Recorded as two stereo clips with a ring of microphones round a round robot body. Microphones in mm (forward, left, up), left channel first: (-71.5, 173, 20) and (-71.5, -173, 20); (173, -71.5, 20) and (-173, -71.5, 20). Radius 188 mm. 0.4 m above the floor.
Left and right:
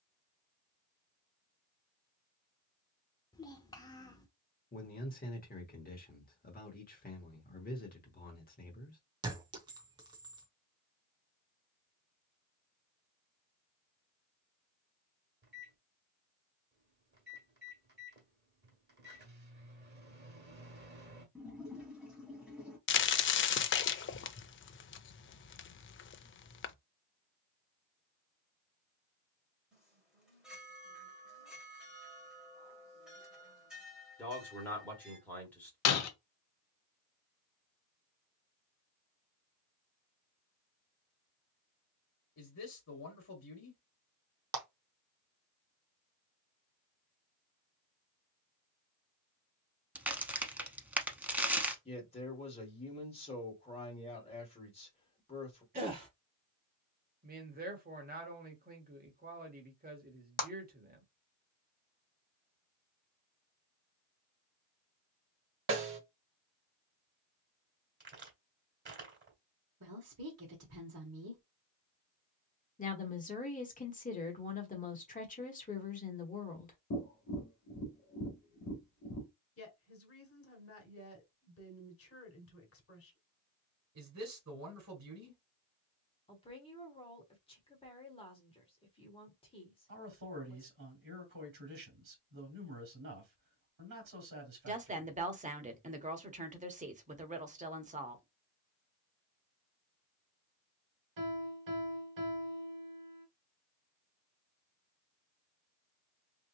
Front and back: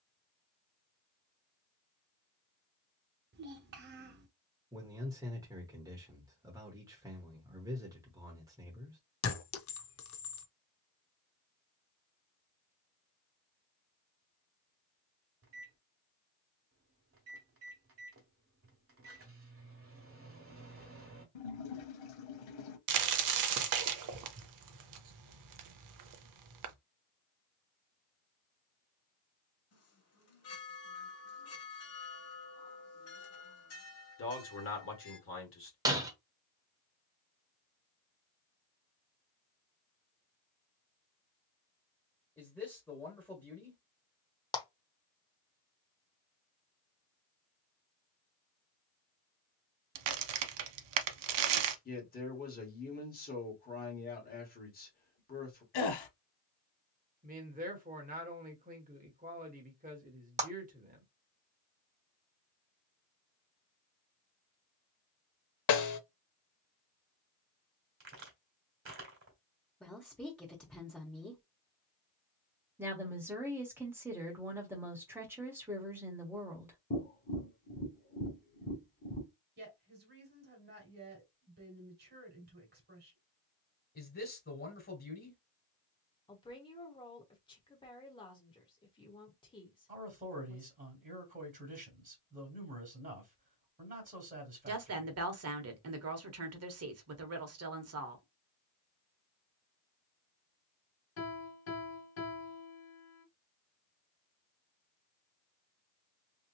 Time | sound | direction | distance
3.3 | a child speaking | 160° left | 0.5 m
4.7 | a man speaking | 115° left | 0.9 m
9.2 | a clink | 20° right | 0.6 m
15.4 | a microwave | 140° right | 1.7 m
21.4 | a splash | straight ahead | 0.8 m
22.9 | a crack | 145° left | 0.5 m
29.7 | a chime | straight ahead | 1.8 m
34.2 | a man speaking | 10° left | 1.6 m
35.9 | breaking glass | 105° left | 0.7 m
42.4 | a man speaking | 85° left | 1.3 m
44.5 | a clap | 75° right | 0.8 m
50.0 | a crack | 175° right | 0.7 m
51.9 | a man speaking | 35° left | 1.5 m
55.7 | a gasp | 20° right | 1.0 m
57.2 | a man speaking | 135° right | 1.3 m
60.4 | a clap | 130° left | 1.1 m
65.7 | a snare drum | 35° right | 0.8 m
68.0 | a crack | 140° right | 1.9 m
69.8 | a woman speaking | 85° right | 1.4 m
72.8 | a woman speaking | 105° left | 1.3 m
76.9 | tapping | 55° left | 1.8 m
79.6 | a woman speaking | 125° left | 1.8 m
84.0 | a man speaking | 55° right | 2 m
86.3 | a woman speaking | 50° left | 1.1 m
89.9 | a man speaking | 120° right | 1.6 m
94.7 | a woman speaking | 155° right | 1.1 m
101.2 | a piano | 50° right | 1.6 m